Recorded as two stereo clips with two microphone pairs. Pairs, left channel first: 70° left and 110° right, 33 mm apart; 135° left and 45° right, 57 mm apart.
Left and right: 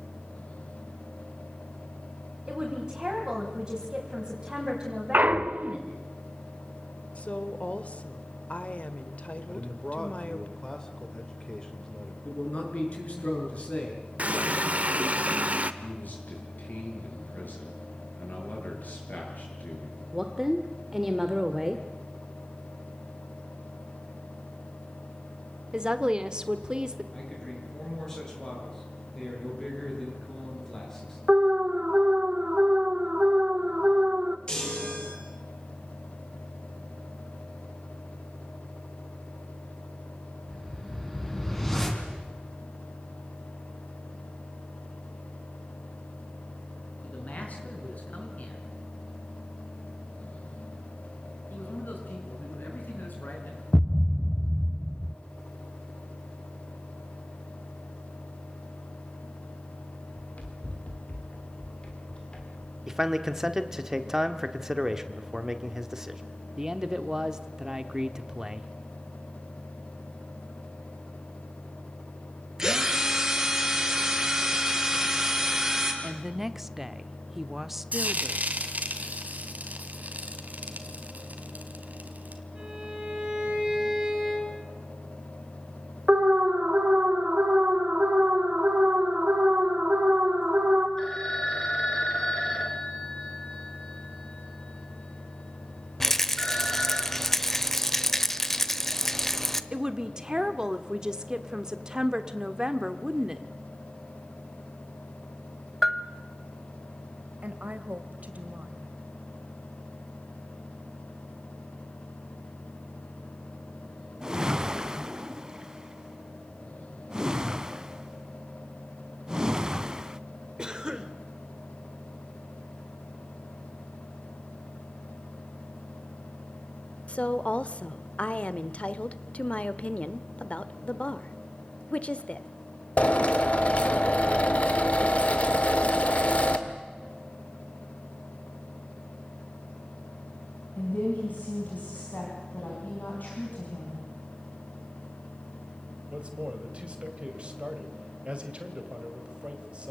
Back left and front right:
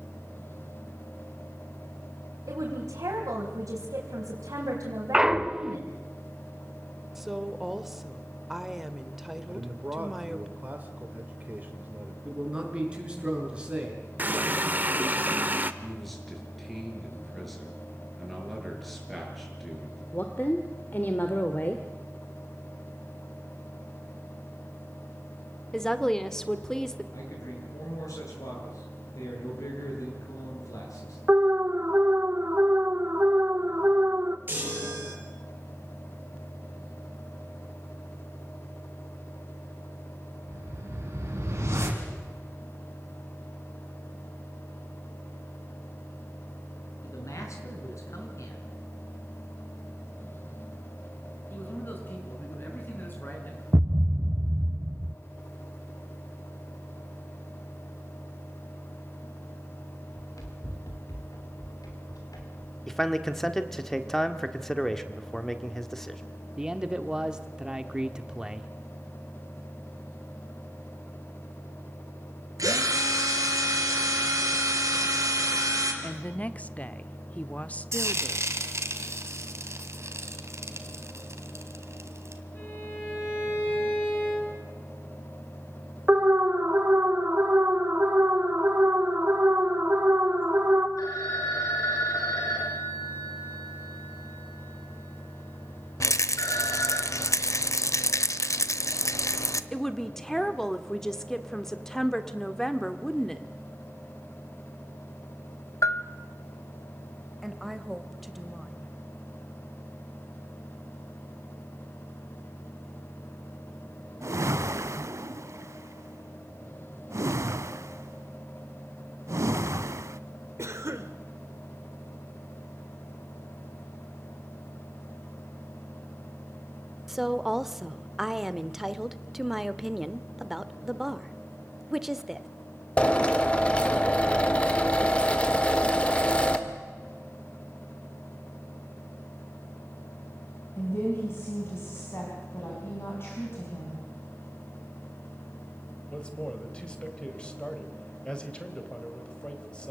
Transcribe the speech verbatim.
It would be terrible if we just skipped from September to November. So also, I am entitled to my classical education. It will not be too strong to say. She was detained in prison, and a letter dispatched to me. What then? And your mother away? His ugliness would please the... I could drink four more such bottles. They are no bigger than cologne flasks. The master who has come in. He was one of those people who knew everything that was right now. He finally consented to take time for consideration before making his decision. The end of it was that I agreed to play. And the next day, he was still there. It would be terrible if we just skipped from September to November, wouldn't it? And I hope to do mine. So also, I am entitled to my opinion about the bar, which is this. And then he seemed to suspect that I be not true to him. Once more, the two spectators started as he turned upon her with a frightful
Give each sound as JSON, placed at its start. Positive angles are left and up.
{"t": 2.5, "sound": "a woman speaking", "azimuth_deg": -40, "distance_m": 3.5}
{"t": 5.1, "sound": "a clunk", "azimuth_deg": -125, "distance_m": 0.9}
{"t": 7.2, "sound": "a woman speaking", "azimuth_deg": 40, "distance_m": 1.7}
{"t": 9.5, "sound": "a man speaking", "azimuth_deg": 10, "distance_m": 2.0}
{"t": 12.2, "sound": "a man speaking", "azimuth_deg": 25, "distance_m": 6.0}
{"t": 14.2, "sound": "a running tap", "azimuth_deg": -95, "distance_m": 0.9}
{"t": 15.8, "sound": "a man speaking", "azimuth_deg": 45, "distance_m": 7.5}
{"t": 20.1, "sound": "a woman speaking", "azimuth_deg": 175, "distance_m": 1.6}
{"t": 25.7, "sound": "a woman speaking", "azimuth_deg": -155, "distance_m": 1.5}
{"t": 27.1, "sound": "a man speaking", "azimuth_deg": 145, "distance_m": 9.5}
{"t": 31.3, "sound": "an alarm", "azimuth_deg": -85, "distance_m": 0.6}
{"t": 34.5, "sound": "a chime", "azimuth_deg": 10, "distance_m": 6.0}
{"t": 40.5, "sound": "a whoosh", "azimuth_deg": -10, "distance_m": 5.0}
{"t": 47.0, "sound": "a man speaking", "azimuth_deg": 110, "distance_m": 5.5}
{"t": 51.5, "sound": "a man speaking", "azimuth_deg": 80, "distance_m": 6.5}
{"t": 53.7, "sound": "a thud", "azimuth_deg": -5, "distance_m": 0.6}
{"t": 60.1, "sound": "running footsteps", "azimuth_deg": 110, "distance_m": 3.5}
{"t": 62.9, "sound": "a man speaking", "azimuth_deg": -155, "distance_m": 1.4}
{"t": 66.6, "sound": "a man speaking", "azimuth_deg": -105, "distance_m": 1.1}
{"t": 72.6, "sound": "a drill", "azimuth_deg": -35, "distance_m": 3.5}
{"t": 76.0, "sound": "a woman speaking", "azimuth_deg": 175, "distance_m": 0.8}
{"t": 77.9, "sound": "frying", "azimuth_deg": -80, "distance_m": 2.0}
{"t": 82.5, "sound": "a violin", "azimuth_deg": 180, "distance_m": 9.0}
{"t": 86.1, "sound": "an alarm", "azimuth_deg": -95, "distance_m": 2.5}
{"t": 91.0, "sound": "a phone ringing", "azimuth_deg": 145, "distance_m": 5.0}
{"t": 96.0, "sound": "a rattle", "azimuth_deg": 150, "distance_m": 0.8}
{"t": 99.7, "sound": "a woman speaking", "azimuth_deg": -155, "distance_m": 1.4}
{"t": 105.8, "sound": "a bell", "azimuth_deg": 155, "distance_m": 1.2}
{"t": 107.4, "sound": "a woman speaking", "azimuth_deg": -135, "distance_m": 1.9}
{"t": 114.2, "sound": "a whoosh", "azimuth_deg": -45, "distance_m": 0.5}
{"t": 120.6, "sound": "a cough", "azimuth_deg": -55, "distance_m": 1.6}
{"t": 127.1, "sound": "a woman speaking", "azimuth_deg": 40, "distance_m": 1.1}
{"t": 133.0, "sound": "a drill", "azimuth_deg": 75, "distance_m": 1.7}
{"t": 140.8, "sound": "a woman speaking", "azimuth_deg": 90, "distance_m": 5.0}
{"t": 146.1, "sound": "a man speaking", "azimuth_deg": -155, "distance_m": 3.0}